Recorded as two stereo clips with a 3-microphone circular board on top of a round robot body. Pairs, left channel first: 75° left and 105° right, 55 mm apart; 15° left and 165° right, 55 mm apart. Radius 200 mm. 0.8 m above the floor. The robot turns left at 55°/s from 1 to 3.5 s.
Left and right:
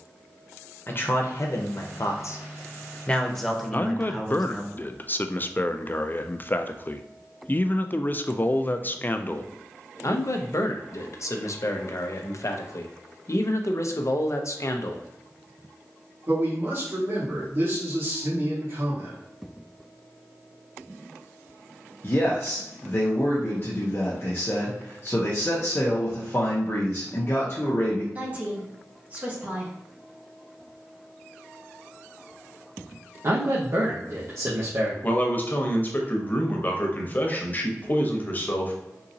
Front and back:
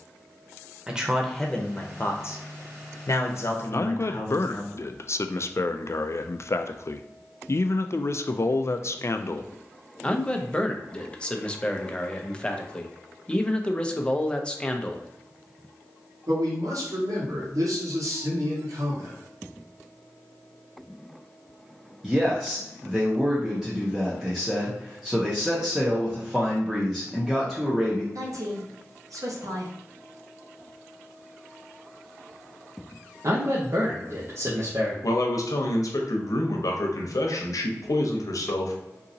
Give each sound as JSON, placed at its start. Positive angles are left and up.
{"t": 0.9, "sound": "a man speaking", "azimuth_deg": 120, "distance_m": 0.8}
{"t": 3.7, "sound": "a man speaking", "azimuth_deg": 25, "distance_m": 0.5}
{"t": 10.0, "sound": "a man speaking", "azimuth_deg": 85, "distance_m": 0.7}
{"t": 16.3, "sound": "a man speaking", "azimuth_deg": -155, "distance_m": 1.6}
{"t": 22.0, "sound": "a man speaking", "azimuth_deg": 115, "distance_m": 0.9}
{"t": 28.1, "sound": "a woman speaking", "azimuth_deg": -165, "distance_m": 1.2}
{"t": 33.2, "sound": "a man speaking", "azimuth_deg": -135, "distance_m": 1.0}
{"t": 35.0, "sound": "a man speaking", "azimuth_deg": 15, "distance_m": 0.9}